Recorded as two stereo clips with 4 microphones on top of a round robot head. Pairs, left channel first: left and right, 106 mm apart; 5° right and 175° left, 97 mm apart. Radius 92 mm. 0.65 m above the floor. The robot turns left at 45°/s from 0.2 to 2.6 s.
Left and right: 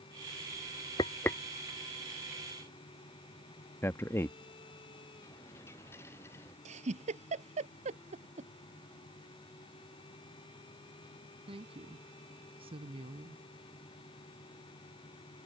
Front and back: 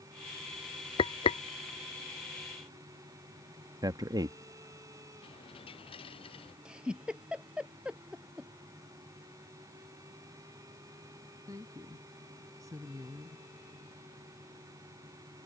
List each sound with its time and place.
1.0 s frying: 25° left; by 1.4 s 10° left
3.8 s a man speaking: 150° left
5.2 s a dropped coin: 20° left
6.7 s a giggle: 100° right
11.5 s a woman speaking: 125° right